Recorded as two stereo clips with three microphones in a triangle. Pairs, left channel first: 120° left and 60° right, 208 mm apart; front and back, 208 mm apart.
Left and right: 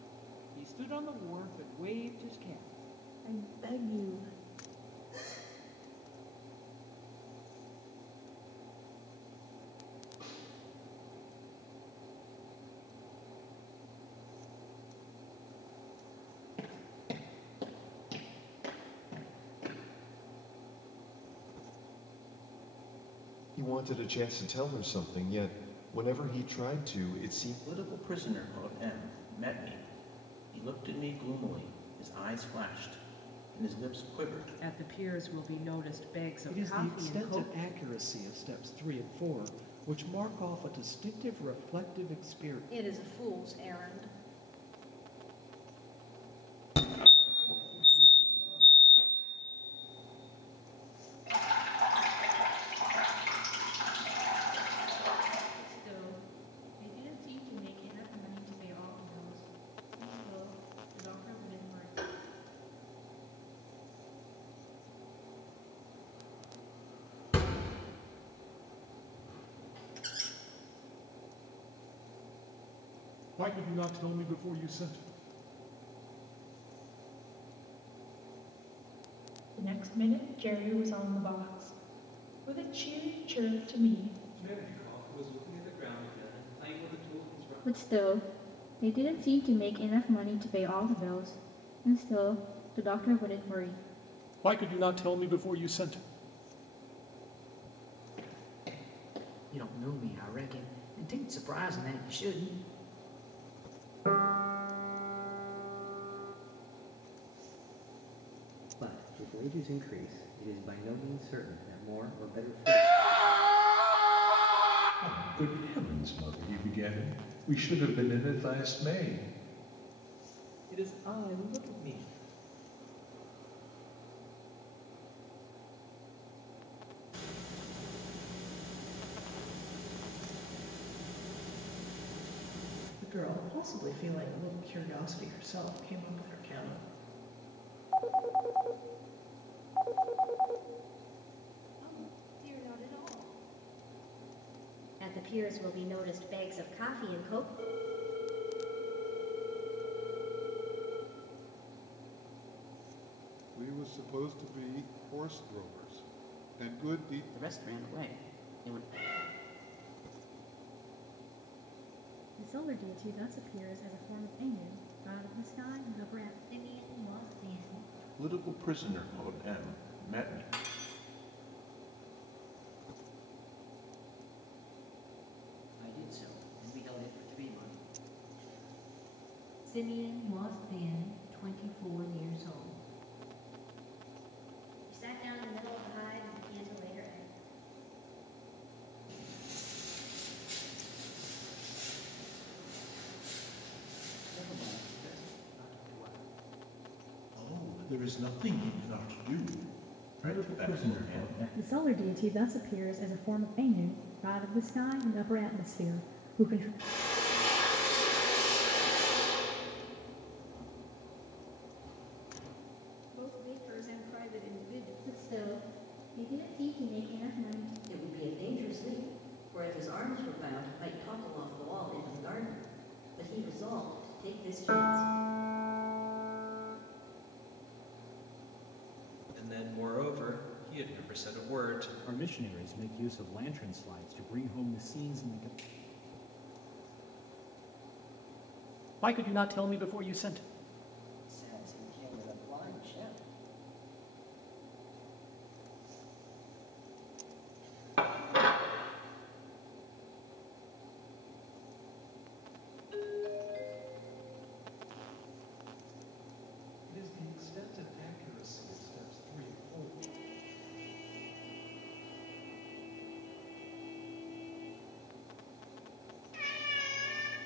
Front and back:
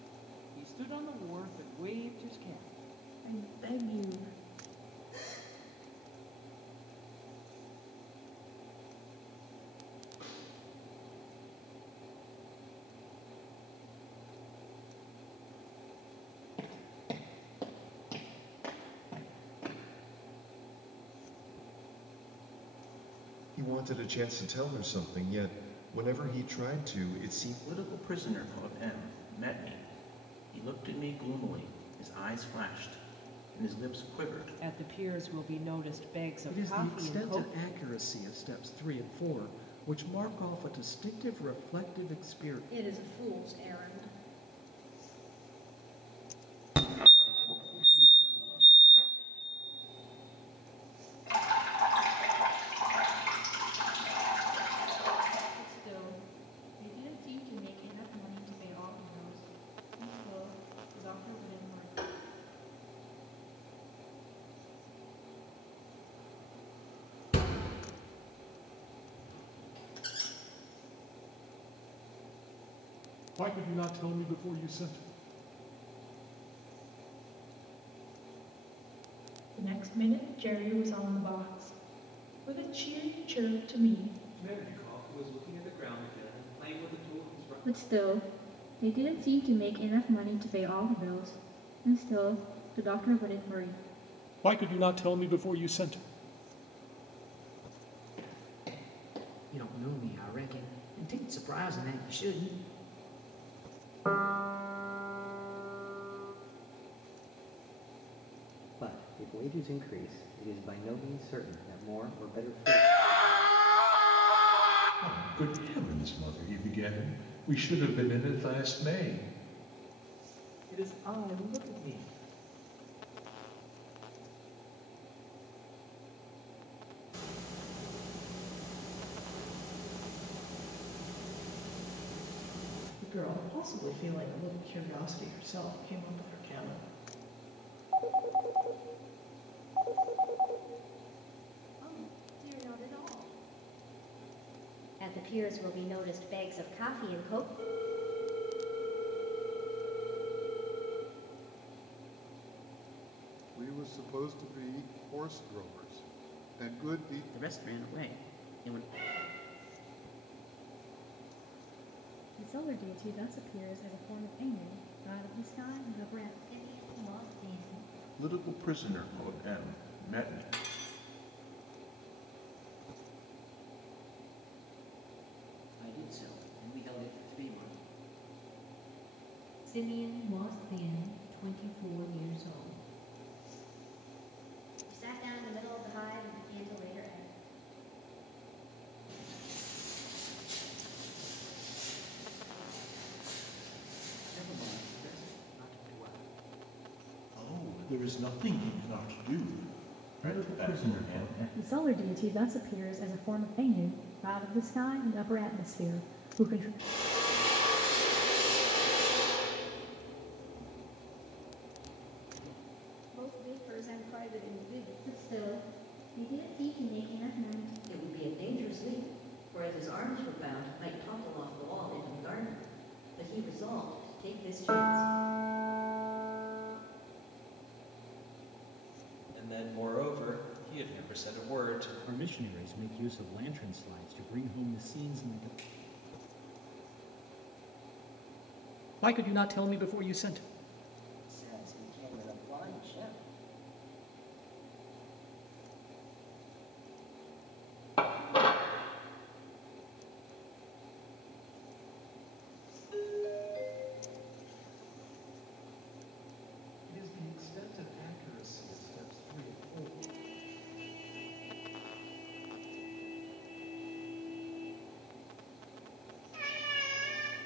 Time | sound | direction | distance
0.6 | a woman speaking | 120° right | 0.8 m
3.2 | a woman speaking | 15° left | 1.2 m
5.1 | a gasp | 15° left | 4.5 m
10.2 | a snare drum | 10° left | 5.5 m
16.6 | footsteps | 55° right | 1.9 m
23.6 | a man speaking | 175° right | 0.9 m
27.6 | a man speaking | straight ahead | 1.9 m
34.6 | a woman speaking | 120° left | 0.7 m
36.5 | a man speaking | 10° right | 0.8 m
42.7 | a woman speaking | 150° right | 1.5 m
46.8 | a fire alarm | 105° left | 0.7 m
51.3 | dripping | 30° right | 4.5 m
55.6 | a woman speaking | 45° right | 3.5 m
62.0 | tapping | 30° right | 4 m
67.3 | a thud | 45° left | 3.5 m
70.0 | a squeak | 50° right | 0.7 m
73.4 | a man speaking | 70° right | 1.0 m
79.6 | a woman speaking | 120° right | 2.5 m
84.3 | a man speaking | 25° right | 7 m
87.7 | a woman speaking | 175° right | 0.6 m
94.4 | a man speaking | 60° left | 0.5 m
98.2 | footsteps | 35° right | 3.5 m
99.5 | a man speaking | 30° left | 1.7 m
104.0 | a piano | 95° right | 0.8 m
108.8 | a man speaking | 70° right | 0.8 m
112.7 | a scream | 5° left | 1.0 m
115.0 | a man speaking | 10° left | 2.5 m
120.7 | a man speaking | 105° right | 1.4 m
127.1 | a hiss | 75° right | 1.5 m
133.0 | a woman speaking | 55° right | 5.5 m
137.9 | a phone ringing | 145° right | 0.6 m
141.8 | a woman speaking | 110° right | 2.5 m
145.0 | a woman speaking | 35° right | 1.7 m
147.6 | a ringtone | 40° right | 6 m
153.6 | a man speaking | 110° right | 0.7 m
157.3 | a man speaking | 10° left | 0.8 m
158.9 | a cat meowing | 45° right | 4.5 m
162.4 | a woman speaking | 40° right | 0.5 m
166.5 | a woman speaking | 50° right | 4 m
168.2 | a man speaking | straight ahead | 0.9 m
170.5 | cutlery clinking | 15° left | 1.2 m
175.8 | a man speaking | 40° right | 6 m
179.7 | a woman speaking | 40° left | 4 m
184.9 | a woman speaking | 30° right | 5.5 m
189.1 | footsteps | 100° right | 2.5 m
194.3 | a man speaking | 5° right | 3 m
197.3 | a man speaking | 40° right | 2.5 m
200.2 | a man speaking | 55° left | 1.9 m
201.6 | a woman speaking | 110° right | 0.6 m
206.8 | a drill | 45° left | 3 m
213.1 | a woman speaking | 70° right | 3.5 m
215.1 | a woman speaking | 20° right | 2.5 m
217.9 | a woman speaking | 10° left | 6 m
224.7 | a piano | 75° right | 1.6 m
229.3 | a man speaking | 55° right | 3 m
232.1 | a man speaking | 165° right | 0.9 m
235.6 | a finger snap | 20° right | 4.5 m
239.0 | a man speaking | 40° left | 0.5 m
241.3 | a man speaking | 115° right | 2.5 m
248.0 | dishes clattering | 65° right | 1.2 m
252.9 | a doorbell | 75° right | 3.5 m
256.9 | a man speaking | 15° right | 2.5 m
260.0 | a trumpet | 55° right | 3.5 m
266.3 | a cat meowing | 70° right | 4 m